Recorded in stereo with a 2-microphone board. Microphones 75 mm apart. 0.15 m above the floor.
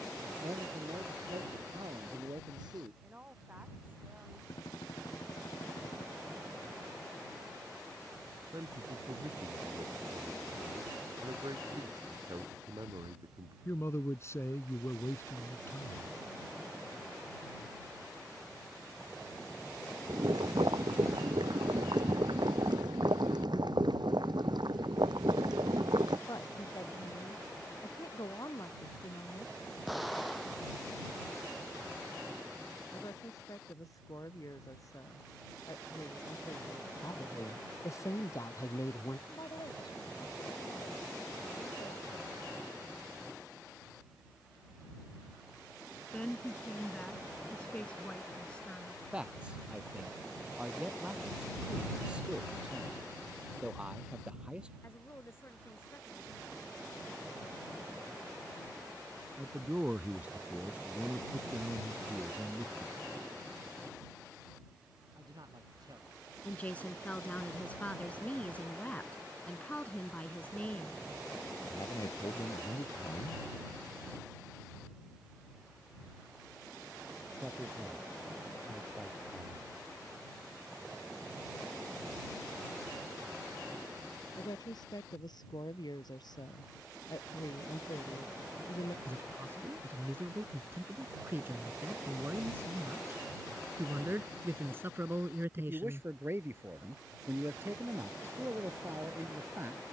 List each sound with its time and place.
0.4 s a man speaking: 70° right (ahead or behind)
3.0 s a woman speaking: 25° right (ahead or behind)
4.5 s a gunshot: 75° left (ahead or behind)
8.5 s a man speaking: 60° right (ahead or behind)
13.7 s a man speaking: 40° left (ahead or behind)
20.1 s boiling: 75° right (ahead or behind)
26.3 s a woman speaking: 50° left (ahead or behind)
29.9 s an explosion: centre (ahead or behind)
32.9 s a woman speaking: 50° left (ahead or behind)
37.0 s a woman speaking: 45° left (ahead or behind)
39.3 s a woman speaking: 65° left (ahead or behind)
46.1 s a woman speaking: 15° left (ahead or behind)
49.1 s a man speaking: 15° right (ahead or behind)
54.8 s a woman speaking: 30° left (ahead or behind)
59.4 s a man speaking: 20° right (ahead or behind)
65.2 s a man speaking: 60° right (ahead or behind)
66.5 s a woman speaking: 20° left (ahead or behind)
71.6 s a man speaking: 60° left (ahead or behind)
77.4 s a man speaking: 15° right (ahead or behind)
84.4 s a woman speaking: 65° left (ahead or behind)
89.0 s a man speaking: 30° right (ahead or behind)
95.6 s a man speaking: 30° right (ahead or behind)